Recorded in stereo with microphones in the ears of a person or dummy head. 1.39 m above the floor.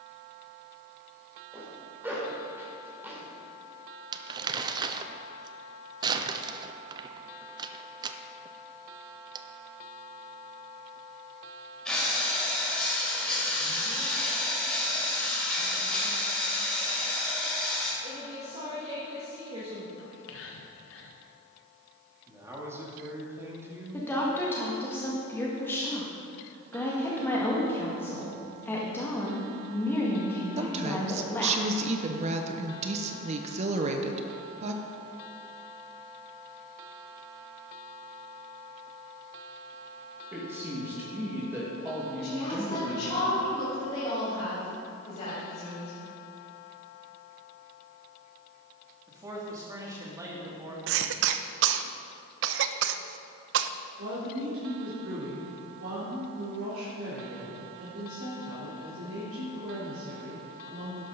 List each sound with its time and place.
1.5 s a zipper: 15° right (ahead or behind), 3 m
4.1 s crumpling: 25° right (ahead or behind), 0.5 m
11.8 s breathing: centre (ahead or behind), 3 m
18.0 s a woman speaking: 30° right (ahead or behind), 2 m
20.0 s whispering: 70° left (ahead or behind), 1.0 m
22.3 s a man speaking: 15° right (ahead or behind), 3 m
23.9 s a woman speaking: 10° left (ahead or behind), 1.9 m
30.6 s a woman speaking: 40° right (ahead or behind), 0.8 m
40.3 s a man speaking: 15° right (ahead or behind), 2 m
42.2 s a woman speaking: 35° left (ahead or behind), 4.5 m
49.1 s a man speaking: 15° right (ahead or behind), 2.5 m
50.9 s a cough: 70° right (ahead or behind), 0.7 m
54.0 s a woman speaking: 85° right, 3.5 m